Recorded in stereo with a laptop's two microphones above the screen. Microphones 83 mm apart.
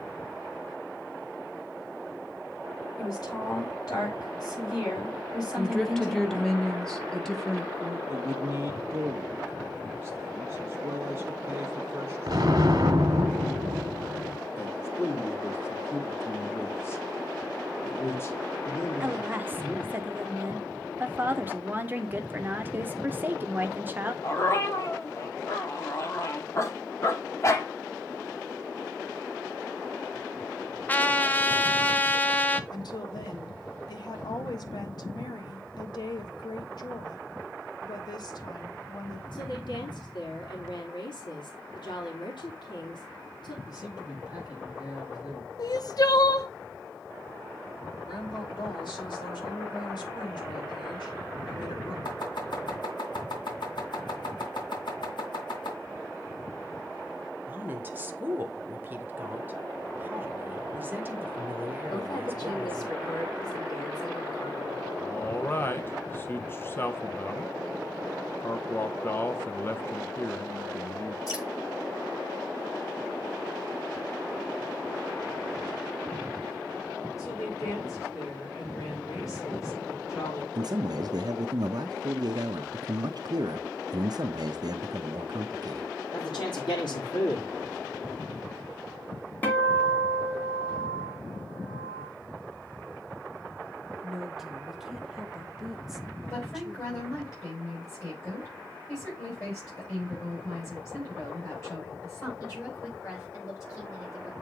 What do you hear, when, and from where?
3.0 s a woman speaking: 55° left (ahead or behind), 5 m
5.6 s a woman speaking: 5° left (ahead or behind), 0.9 m
8.1 s a man speaking: 30° right (ahead or behind), 1.0 m
12.3 s an explosion: 55° right (ahead or behind), 1.5 m
14.6 s a man speaking: 30° left (ahead or behind), 1.8 m
19.0 s a woman speaking: 25° right (ahead or behind), 0.8 m
24.2 s a dog barking: 35° left (ahead or behind), 0.9 m
30.9 s a trumpet: 20° left (ahead or behind), 0.5 m
32.7 s a woman speaking: 60° left (ahead or behind), 1.5 m
39.3 s a woman speaking: 65° left (ahead or behind), 2.5 m
43.6 s a man speaking: 55° left (ahead or behind), 5.5 m
45.6 s crying: 55° left (ahead or behind), 0.6 m
48.1 s a woman speaking: 70° left (ahead or behind), 3 m
52.0 s chopping: 65° left (ahead or behind), 3 m
57.5 s a woman speaking: 25° right (ahead or behind), 0.8 m
61.9 s a woman speaking: 50° left (ahead or behind), 2.5 m
65.0 s a man speaking: 30° left (ahead or behind), 1.0 m
71.3 s dripping: 50° left (ahead or behind), 6 m
77.2 s a woman speaking: 45° left (ahead or behind), 4 m
80.5 s a man speaking: 55° right (ahead or behind), 0.5 m
86.1 s a man speaking: 70° left (ahead or behind), 2.5 m
89.4 s a guitar: 20° left (ahead or behind), 1.2 m
94.0 s a woman speaking: 5° right (ahead or behind), 0.5 m
96.3 s a woman speaking: 30° left (ahead or behind), 5 m
102.4 s a woman speaking: 35° left (ahead or behind), 5 m